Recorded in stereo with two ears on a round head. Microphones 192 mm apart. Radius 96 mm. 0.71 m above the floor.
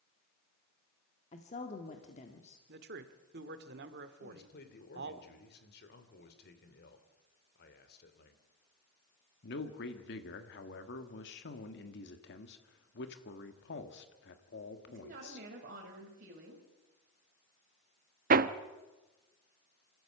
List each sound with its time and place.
1.3 s a woman speaking: 35° left (ahead or behind), 1.5 m
2.7 s a man speaking: 50° right (ahead or behind), 1.7 m
4.2 s a man speaking: 50° left (ahead or behind), 2.5 m
9.4 s a man speaking: 55° left (ahead or behind), 1.7 m
14.9 s a woman speaking: 45° right (ahead or behind), 3.5 m
18.3 s hammering: 40° right (ahead or behind), 0.8 m